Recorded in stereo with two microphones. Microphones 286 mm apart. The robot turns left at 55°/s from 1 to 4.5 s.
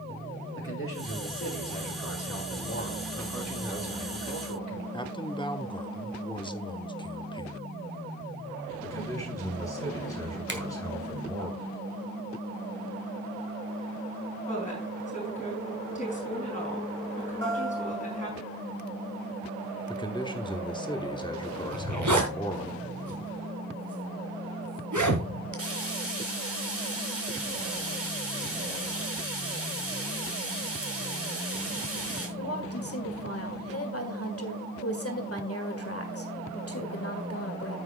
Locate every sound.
0.6 s a man speaking: 135° left, 4.5 m; by 4.8 s 60° right, 4.5 m
4.9 s a man speaking: 15° left (ahead or behind), 0.9 m
8.8 s a man speaking: 10° left (ahead or behind), 5.5 m
10.5 s a finger snap: 35° right (ahead or behind), 2.0 m
14.5 s a woman speaking: 25° left (ahead or behind), 5 m
17.4 s a guitar: 10° left (ahead or behind), 4.5 m
19.9 s a man speaking: 15° left (ahead or behind), 1.1 m
21.7 s a zipper: 75° right (ahead or behind), 1.9 m
25.6 s frying: 50° right (ahead or behind), 4 m
32.4 s a woman speaking: 50° left (ahead or behind), 1.9 m